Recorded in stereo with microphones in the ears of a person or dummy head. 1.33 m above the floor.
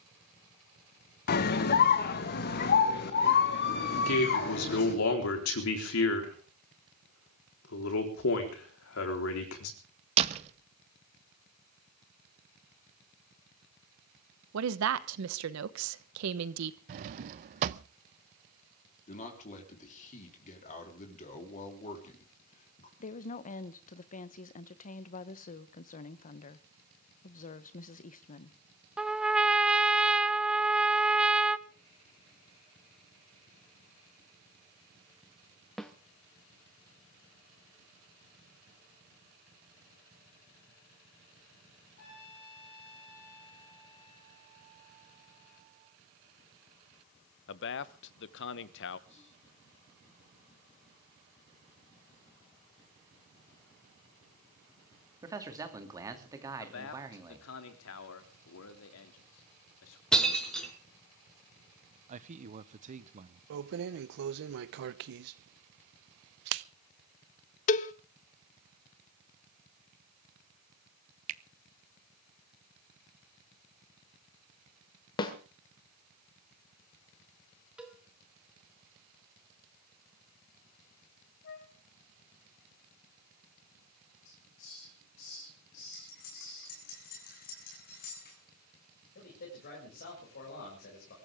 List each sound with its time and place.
1.3 s a scream: 50° left (ahead or behind), 1.2 m; by 4.9 s 55° left (ahead or behind), 3.5 m
3.9 s a man speaking: 70° left (ahead or behind), 4 m
10.2 s a door slam: 35° right (ahead or behind), 1.2 m
14.5 s a woman speaking: 80° right, 1.1 m
16.9 s a drawer: 35° right (ahead or behind), 0.5 m
19.1 s a man speaking: 40° left (ahead or behind), 4 m
23.0 s a woman speaking: 40° left (ahead or behind), 1.0 m
29.0 s a trumpet: 10° right (ahead or behind), 0.6 m
35.8 s a snare drum: centre (ahead or behind), 0.7 m
42.0 s a trumpet: 60° left (ahead or behind), 9 m
47.5 s a man speaking: 70° left (ahead or behind), 1.0 m
49.1 s whispering: 35° left (ahead or behind), 6.5 m
55.2 s a man speaking: 25° right (ahead or behind), 2.5 m
56.6 s a man speaking: 80° left, 2.5 m
60.1 s breaking glass: centre (ahead or behind), 4 m
62.1 s a man speaking: 40° right (ahead or behind), 0.9 m
63.5 s keys jangling: 65° right (ahead or behind), 0.6 m
67.7 s a cowbell: 35° left (ahead or behind), 0.6 m
71.3 s a finger snap: 40° right (ahead or behind), 0.9 m
75.2 s a snare drum: 25° left (ahead or behind), 1.3 m
77.8 s a cowbell: 10° right (ahead or behind), 3 m
81.4 s a flute: 55° left (ahead or behind), 2.5 m
84.2 s a hiss: 75° left (ahead or behind), 10 m
85.9 s cutlery clinking: 55° left (ahead or behind), 7 m
89.2 s a man speaking: 50° left (ahead or behind), 6.5 m